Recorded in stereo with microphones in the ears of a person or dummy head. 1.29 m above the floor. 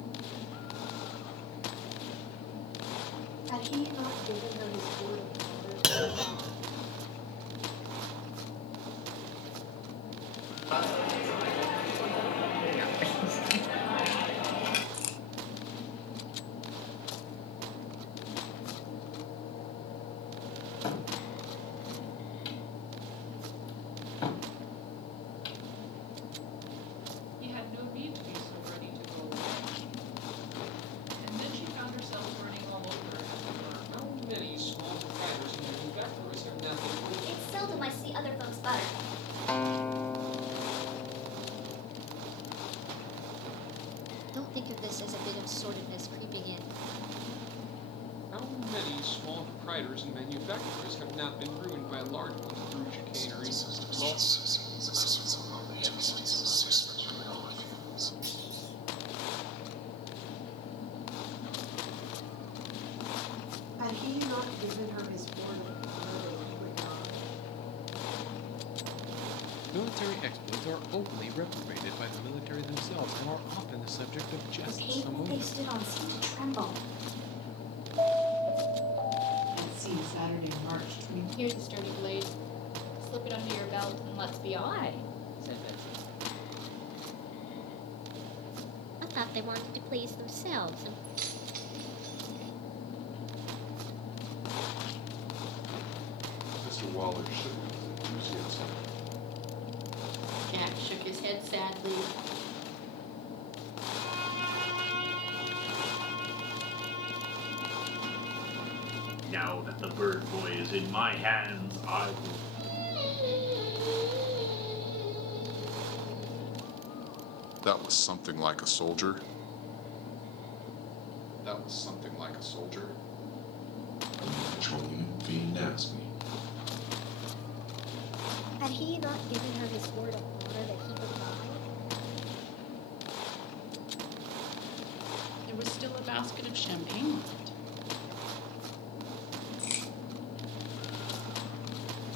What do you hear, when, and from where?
3.5 s a woman speaking: 30° left (ahead or behind), 3 m
5.8 s a clunk: 5° right (ahead or behind), 0.8 m
10.7 s a dropped coin: 40° left (ahead or behind), 0.9 m
14.9 s a crack: 60° left (ahead or behind), 0.5 m
20.8 s a cupboard door: 30° left (ahead or behind), 1.3 m
27.4 s a woman speaking: 45° right (ahead or behind), 3 m
33.9 s a man speaking: 40° right (ahead or behind), 5.5 m
37.2 s a woman speaking: 5° left (ahead or behind), 5 m
39.5 s a guitar: 10° left (ahead or behind), 0.5 m
44.3 s a woman speaking: 20° right (ahead or behind), 0.7 m
48.3 s a man speaking: 5° left (ahead or behind), 1.4 m
53.1 s whispering: 20° right (ahead or behind), 0.7 m
58.2 s a clunk: 20° right (ahead or behind), 3.5 m
63.8 s a woman speaking: 75° right (ahead or behind), 2.5 m
69.7 s a man speaking: 40° left (ahead or behind), 0.6 m
74.7 s a woman speaking: 15° right (ahead or behind), 3.5 m
78.0 s an alarm: 25° right (ahead or behind), 2.5 m
79.5 s a woman speaking: 80° right, 4.5 m
81.4 s a woman speaking: 30° left (ahead or behind), 2 m
84.6 s a man speaking: 50° left (ahead or behind), 0.7 m
89.0 s a woman speaking: 45° right (ahead or behind), 0.5 m
91.0 s keys jangling: 45° right (ahead or behind), 0.8 m
96.6 s a man speaking: 15° left (ahead or behind), 4 m
100.5 s a woman speaking: 55° right (ahead or behind), 2 m
103.9 s a violin: 35° right (ahead or behind), 3 m
109.2 s a man speaking: 10° right (ahead or behind), 1.7 m
112.6 s singing: 45° right (ahead or behind), 7 m
117.7 s a man speaking: 80° left, 0.6 m
121.4 s a man speaking: 5° left (ahead or behind), 3 m
124.2 s a man speaking: 30° left (ahead or behind), 6 m
128.6 s a woman speaking: 45° left (ahead or behind), 1.0 m
135.5 s a woman speaking: 45° left (ahead or behind), 1.6 m
139.6 s a crack: 15° left (ahead or behind), 1.9 m